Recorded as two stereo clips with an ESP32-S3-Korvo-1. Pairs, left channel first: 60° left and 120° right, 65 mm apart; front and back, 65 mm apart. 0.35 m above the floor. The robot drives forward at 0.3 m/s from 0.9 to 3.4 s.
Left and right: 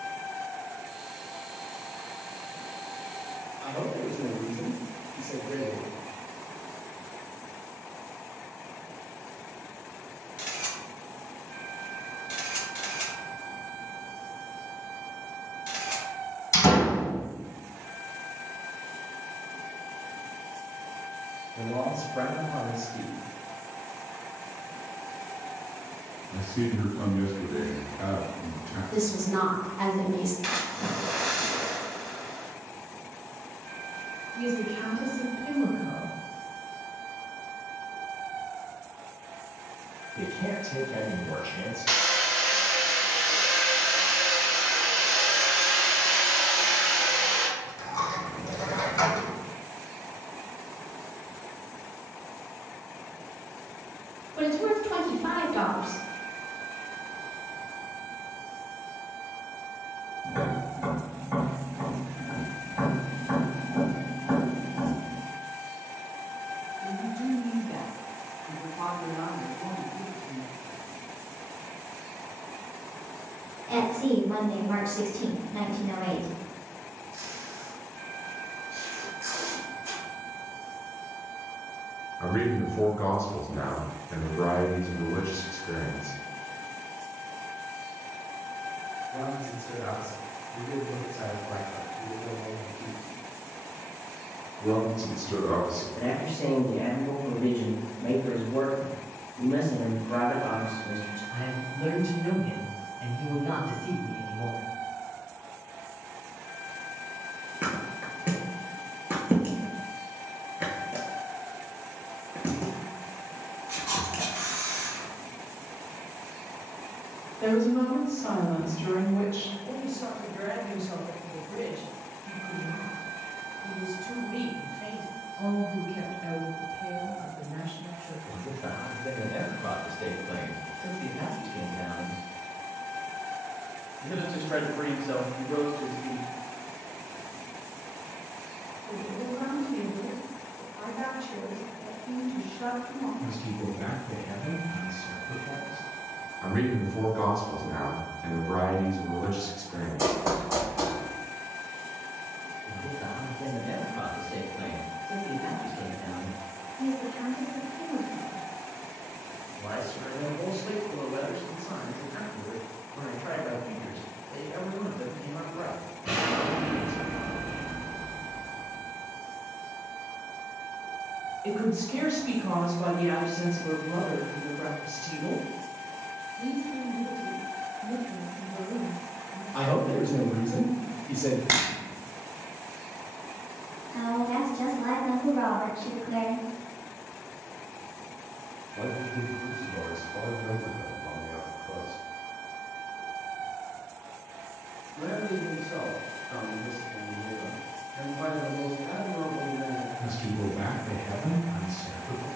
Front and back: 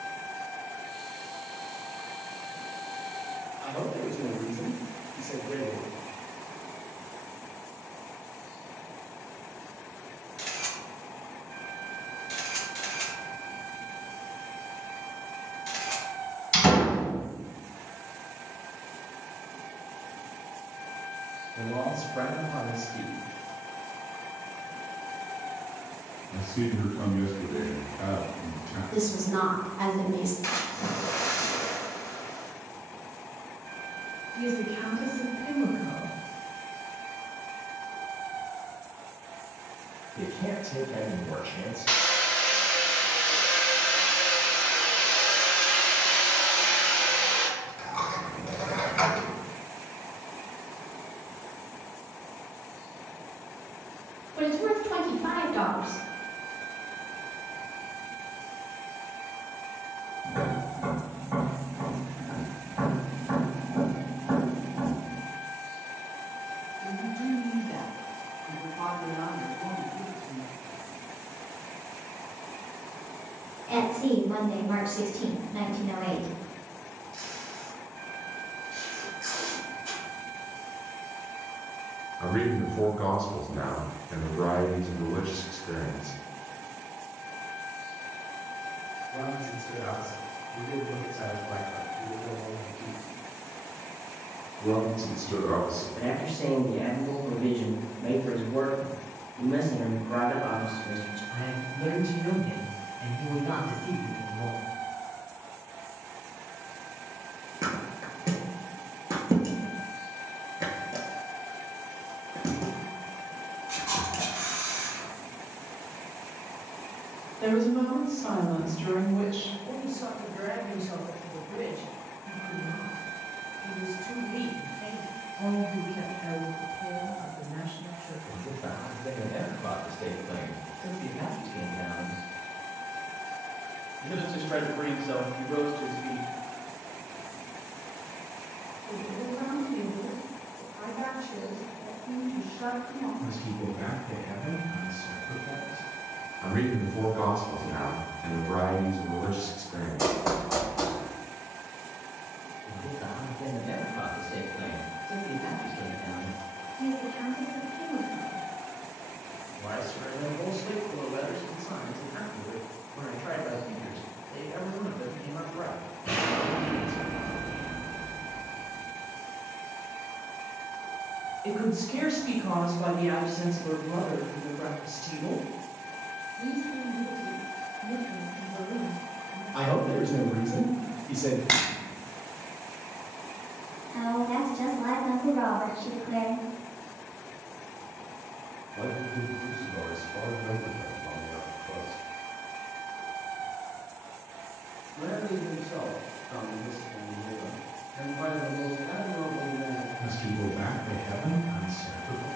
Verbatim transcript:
I hope there was no reason. He said, really? The law sprang upon his feet. I seen her come yesterday out in town. This was not as it may seem. He is the Countess of Pimlico. You can't take any more chances. But it's worth twenty-five dollars. At sea, Monday, March sixteenth, nineteen oh eight. I'm reading the four Gospels now, and the varieties of religious experience. Brothers and Sirs, wir Polizeiauftragter, Wiederholung Robinson stood opposite. But after seeing the admirable provision made for his workmen, we must enter the private office of Mister Ch I have learned to know him, and he will not deceive me anymore. There was a moment's silence during which... When he sought to drag himself up to the bridge, he could not. He was too weak and faint. All who kept out of the pale of the national church. What if the hottest thing that ever crossed the state plains since the Apaches came down? The Hibbetts tried to free himself. He rose to his feet. There were little round tables with high-back chairs that seemed to shut him off. Must he go back to heaven unsacrificed? I'm reading the four Gospels now, and the varieties of religious experience. What if the hottest thing that ever crossed the state plains since the Apaches came down? He is the Countess of Pimlico. Why, sir, I had a whole slate full of letters and signs, and afterward, when I tried by figures, they every one of them came out right. It could scarce be caused by the absence of her brother from the breakfast table. These three deities, Mithra and Verona. I hope there was no reason. He said... Oh, that's just like Uncle Robert, she declared. Likely hid fruit cigars far outnumbered them on the upper crust. Landlady himself found Miss Angola and by the most admirable manner. Must he go back to heaven unsacrificed?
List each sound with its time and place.
3.6 s a man speaking: 80° right, 1.2 m
10.4 s a camera shutter: 80° right, 1.3 m
16.5 s a door slam: 75° left, 0.9 m
21.6 s a man speaking: 85° right, 1.1 m
26.3 s a man speaking: 130° right, 1.6 m
28.9 s a woman speaking: 160° left, 1.0 m
30.4 s a splash: 30° right, 0.6 m
34.3 s a woman speaking: 125° right, 1.7 m
40.1 s a man speaking: 130° right, 1.8 m
41.9 s hammering: 15° right, 0.6 m
47.6 s a dropped coin: 65° left, 0.7 m
54.4 s a woman speaking: 130° right, 1.7 m
60.2 s tapping: 150° right, 1.7 m
66.8 s a woman speaking: 125° right, 1.6 m
73.7 s a woman speaking: 125° right, 1.9 m
77.1 s tape being pulled: 75° right, 0.7 m
82.2 s a man speaking: 55° left, 1.1 m
89.1 s a man speaking: 45° left, 0.9 m
94.6 s a man speaking: 60° right, 1.6 m
96.0 s a man speaking: 75° left, 0.9 m
101.3 s a man speaking: 135° right, 1.7 m
107.6 s a thud: straight behind, 0.6 m
113.7 s a camera shutter: 155° right, 1.1 m
117.4 s a woman speaking: 60° left, 0.9 m
119.6 s a woman speaking: 160° left, 1.9 m
125.4 s a woman speaking: 160° right, 1.7 m
128.3 s a man speaking: 45° right, 0.9 m
134.0 s a man speaking: 85° left, 1.0 m
138.9 s a woman speaking: 165° left, 1.6 m
143.2 s a man speaking: 130° right, 2.0 m
146.4 s a man speaking: 155° left, 0.9 m
150.0 s running footsteps: 85° right, 1.0 m
152.7 s a man speaking: 140° left, 0.8 m
156.8 s a woman speaking: 80° right, 1.0 m
159.6 s a man speaking: 55° left, 0.8 m
166.0 s an explosion: 45° right, 0.8 m
171.4 s a woman speaking: 110° right, 1.5 m
176.4 s a woman speaking: 110° right, 1.4 m
179.5 s a man speaking: 100° left, 0.9 m
181.5 s a camera shutter: 75° right, 0.8 m
183.9 s a woman speaking: 155° right, 1.6 m
188.8 s a man speaking: 80° right, 1.3 m
194.9 s a man speaking: 160° left, 1.8 m
200.0 s a man speaking: 175° left, 1.7 m